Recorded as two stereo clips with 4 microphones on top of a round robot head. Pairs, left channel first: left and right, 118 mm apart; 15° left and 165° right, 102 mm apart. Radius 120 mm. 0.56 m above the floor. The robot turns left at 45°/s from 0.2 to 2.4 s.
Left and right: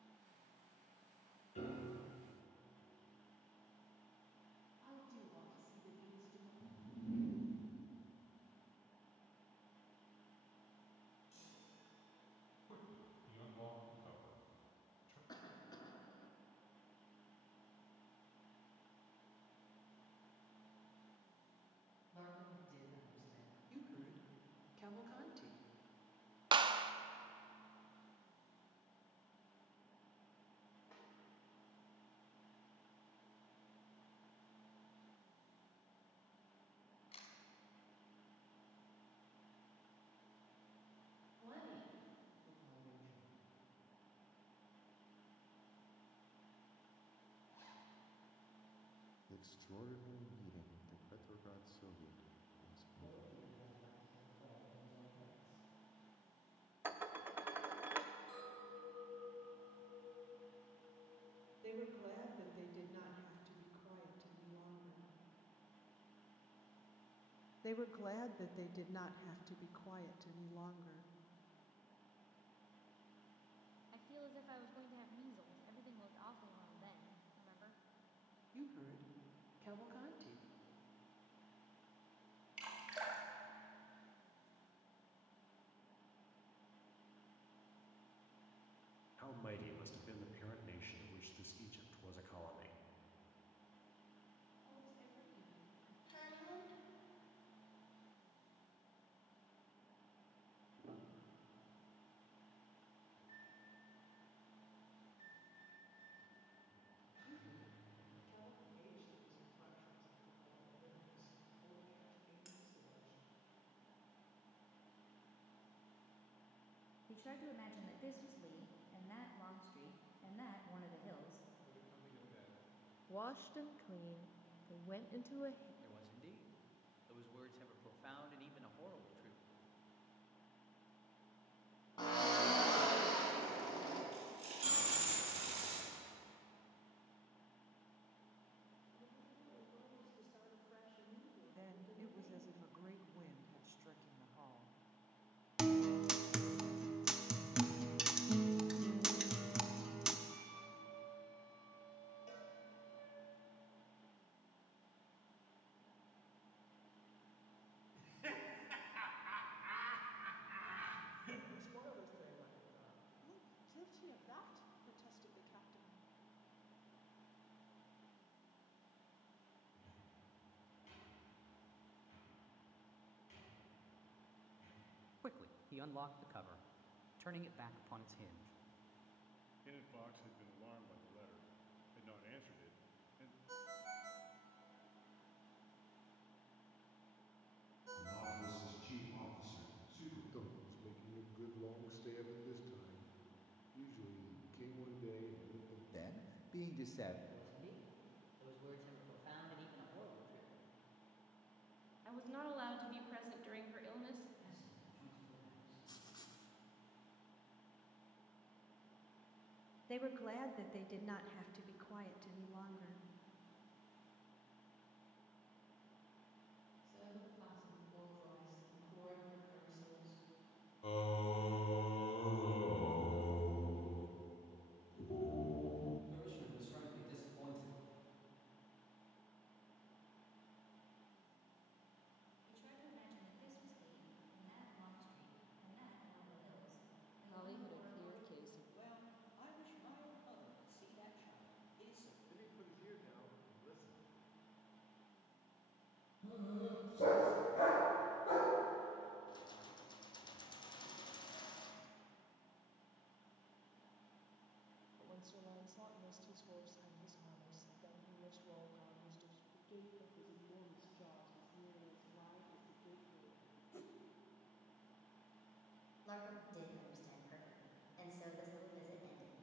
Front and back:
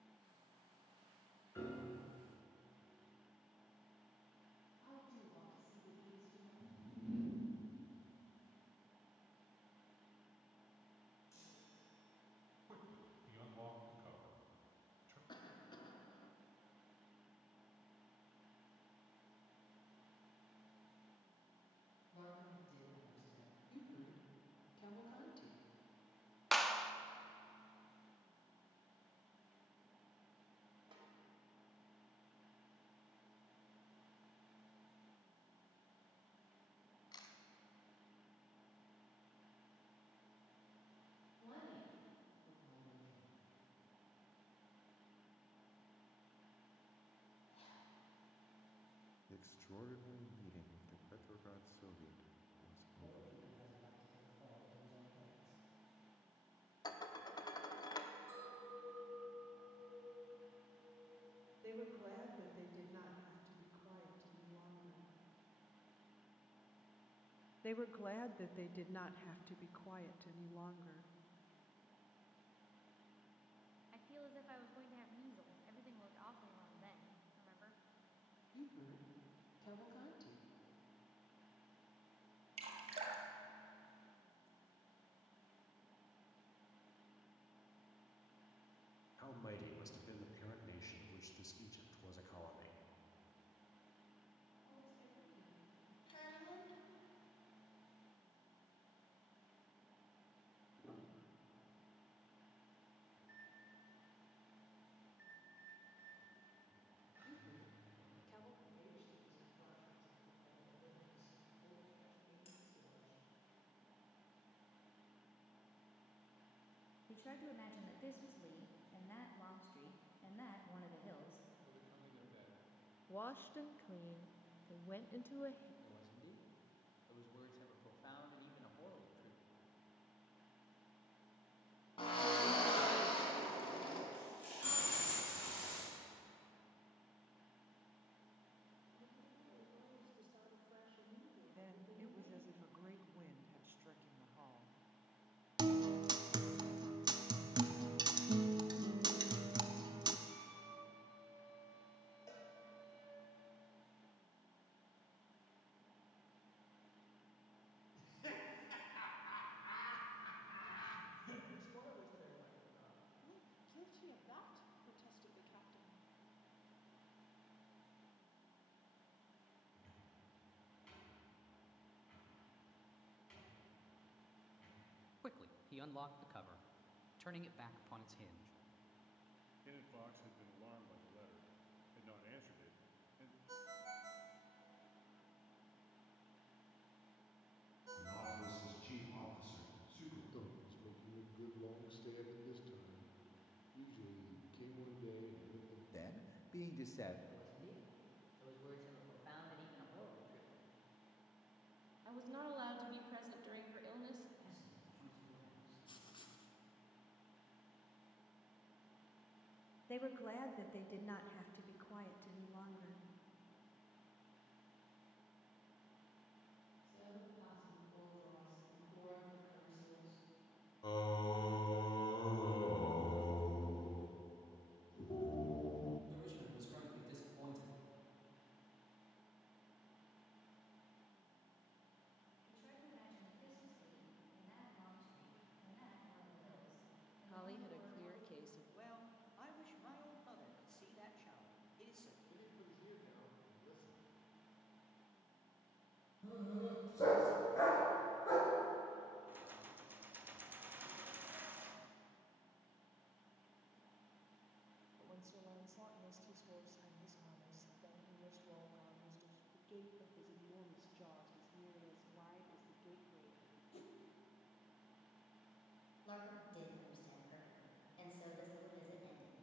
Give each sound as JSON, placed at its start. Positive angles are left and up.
{"t": 1.6, "sound": "a piano", "azimuth_deg": 75, "distance_m": 5.0}
{"t": 4.8, "sound": "a woman speaking", "azimuth_deg": -15, "distance_m": 4.0}
{"t": 6.6, "sound": "a whoosh", "azimuth_deg": 100, "distance_m": 4.5}
{"t": 11.3, "sound": "a chime", "azimuth_deg": 70, "distance_m": 4.5}
{"t": 12.7, "sound": "a man speaking", "azimuth_deg": 125, "distance_m": 3.0}
{"t": 15.3, "sound": "a cough", "azimuth_deg": 40, "distance_m": 1.1}
{"t": 22.1, "sound": "a woman speaking", "azimuth_deg": 15, "distance_m": 4.0}
{"t": 23.7, "sound": "a woman speaking", "azimuth_deg": -5, "distance_m": 2.0}
{"t": 26.5, "sound": "a clap", "azimuth_deg": -75, "distance_m": 0.7}
{"t": 30.9, "sound": "a snare drum", "azimuth_deg": 160, "distance_m": 3.0}
{"t": 37.1, "sound": "a camera shutter", "azimuth_deg": 60, "distance_m": 1.2}
{"t": 41.4, "sound": "a woman speaking", "azimuth_deg": -25, "distance_m": 3.0}
{"t": 47.5, "sound": "a zipper", "azimuth_deg": 20, "distance_m": 2.0}
{"t": 49.3, "sound": "a man speaking", "azimuth_deg": 65, "distance_m": 0.9}
{"t": 53.0, "sound": "a man speaking", "azimuth_deg": 110, "distance_m": 3.5}
{"t": 56.8, "sound": "dishes clattering", "azimuth_deg": -20, "distance_m": 0.9}
{"t": 58.3, "sound": "a clink", "azimuth_deg": 130, "distance_m": 3.5}
{"t": 61.6, "sound": "a woman speaking", "azimuth_deg": -105, "distance_m": 1.9}
{"t": 67.6, "sound": "a woman speaking", "azimuth_deg": 70, "distance_m": 0.7}
{"t": 73.9, "sound": "a woman speaking", "azimuth_deg": -100, "distance_m": 0.9}
{"t": 78.5, "sound": "a woman speaking", "azimuth_deg": -20, "distance_m": 1.2}
{"t": 82.6, "sound": "dripping", "azimuth_deg": -170, "distance_m": 1.5}
{"t": 89.2, "sound": "a man speaking", "azimuth_deg": 30, "distance_m": 1.5}
{"t": 94.7, "sound": "a woman speaking", "azimuth_deg": 10, "distance_m": 4.5}
{"t": 96.1, "sound": "a child speaking", "azimuth_deg": 45, "distance_m": 2.5}
{"t": 100.8, "sound": "a piano", "azimuth_deg": -75, "distance_m": 0.9}
{"t": 103.2, "sound": "a microwave", "azimuth_deg": 125, "distance_m": 2.5}
{"t": 107.2, "sound": "a woman speaking", "azimuth_deg": 95, "distance_m": 1.9}
{"t": 108.6, "sound": "a woman speaking", "azimuth_deg": 10, "distance_m": 5.0}
{"t": 112.5, "sound": "cutlery clinking", "azimuth_deg": 0, "distance_m": 2.5}
{"t": 117.1, "sound": "a woman speaking", "azimuth_deg": 45, "distance_m": 1.2}
{"t": 121.7, "sound": "a man speaking", "azimuth_deg": 170, "distance_m": 2.5}
{"t": 123.1, "sound": "a woman speaking", "azimuth_deg": 50, "distance_m": 0.6}
{"t": 125.8, "sound": "a man speaking", "azimuth_deg": -5, "distance_m": 1.2}
{"t": 132.0, "sound": "a drill", "azimuth_deg": 40, "distance_m": 2.5}
{"t": 134.1, "sound": "a dropped coin", "azimuth_deg": -65, "distance_m": 3.0}
{"t": 138.9, "sound": "a woman speaking", "azimuth_deg": 175, "distance_m": 2.5}
{"t": 141.5, "sound": "a woman speaking", "azimuth_deg": -125, "distance_m": 0.7}
{"t": 145.6, "sound": "a guitar", "azimuth_deg": -170, "distance_m": 0.8}
{"t": 150.3, "sound": "a flute", "azimuth_deg": 25, "distance_m": 4.5}
{"t": 152.3, "sound": "a cowbell", "azimuth_deg": 75, "distance_m": 3.0}
{"t": 157.9, "sound": "laughter", "azimuth_deg": -20, "distance_m": 2.0}
{"t": 161.5, "sound": "a woman speaking", "azimuth_deg": -35, "distance_m": 2.5}
{"t": 163.2, "sound": "a woman speaking", "azimuth_deg": 40, "distance_m": 1.2}
{"t": 169.8, "sound": "a cupboard door", "azimuth_deg": 90, "distance_m": 5.5}
{"t": 175.2, "sound": "a man speaking", "azimuth_deg": -70, "distance_m": 0.6}
{"t": 179.7, "sound": "a man speaking", "azimuth_deg": -150, "distance_m": 1.0}
{"t": 183.5, "sound": "a ringtone", "azimuth_deg": -135, "distance_m": 0.7}
{"t": 188.0, "sound": "a man speaking", "azimuth_deg": 85, "distance_m": 5.5}
{"t": 190.3, "sound": "a man speaking", "azimuth_deg": 30, "distance_m": 1.7}
{"t": 195.9, "sound": "a man speaking", "azimuth_deg": 50, "distance_m": 1.0}
{"t": 197.3, "sound": "a man speaking", "azimuth_deg": -75, "distance_m": 1.6}
{"t": 202.1, "sound": "a woman speaking", "azimuth_deg": -165, "distance_m": 1.4}
{"t": 204.4, "sound": "a man speaking", "azimuth_deg": 145, "distance_m": 4.5}
{"t": 205.9, "sound": "writing", "azimuth_deg": 40, "distance_m": 1.1}
{"t": 209.9, "sound": "a woman speaking", "azimuth_deg": 25, "distance_m": 1.2}
{"t": 216.8, "sound": "a woman speaking", "azimuth_deg": 5, "distance_m": 3.5}
{"t": 220.8, "sound": "singing", "azimuth_deg": 55, "distance_m": 0.6}
{"t": 226.1, "sound": "a man speaking", "azimuth_deg": 145, "distance_m": 5.0}
{"t": 232.5, "sound": "a woman speaking", "azimuth_deg": -65, "distance_m": 3.5}
{"t": 237.3, "sound": "a woman speaking", "azimuth_deg": 90, "distance_m": 0.9}
{"t": 238.7, "sound": "a man speaking", "azimuth_deg": 95, "distance_m": 2.0}
{"t": 242.3, "sound": "a man speaking", "azimuth_deg": 20, "distance_m": 2.0}
{"t": 246.2, "sound": "a dog barking", "azimuth_deg": 70, "distance_m": 4.0}
{"t": 249.3, "sound": "keys jangling", "azimuth_deg": 125, "distance_m": 0.8}
{"t": 255.0, "sound": "a woman speaking", "azimuth_deg": -120, "distance_m": 1.2}
{"t": 259.5, "sound": "a woman speaking", "azimuth_deg": 105, "distance_m": 1.1}
{"t": 263.7, "sound": "a whoosh", "azimuth_deg": 20, "distance_m": 1.0}
{"t": 266.1, "sound": "a woman speaking", "azimuth_deg": 35, "distance_m": 3.0}